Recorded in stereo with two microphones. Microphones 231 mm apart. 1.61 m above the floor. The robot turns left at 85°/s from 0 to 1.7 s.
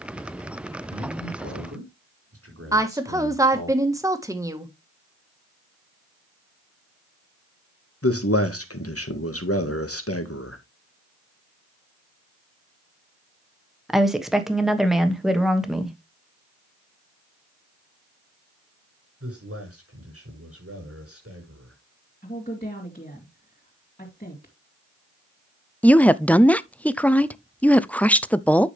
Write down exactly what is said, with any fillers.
I suppose I've been insulting you. This last condition was rather a staggerer. I was expecting another man who had wronged me. This last condition was rather a staggerer. I will go down again, I think. You have done that, he cried. You have crushed the bull?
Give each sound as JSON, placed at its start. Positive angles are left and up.
{"t": 0.9, "sound": "a man speaking", "azimuth_deg": -15, "distance_m": 4.0}
{"t": 2.7, "sound": "a woman speaking", "side_deg": -15, "distance_m": 1.5}
{"t": 8.0, "sound": "a man speaking", "side_deg": 80, "distance_m": 1.7}
{"t": 13.9, "sound": "a woman speaking", "side_deg": 0, "distance_m": 1.4}
{"t": 19.2, "sound": "a man speaking", "side_deg": -85, "distance_m": 6.5}
{"t": 22.2, "sound": "a woman speaking", "side_deg": 25, "distance_m": 3.0}
{"t": 25.8, "sound": "a woman speaking", "side_deg": 5, "distance_m": 0.5}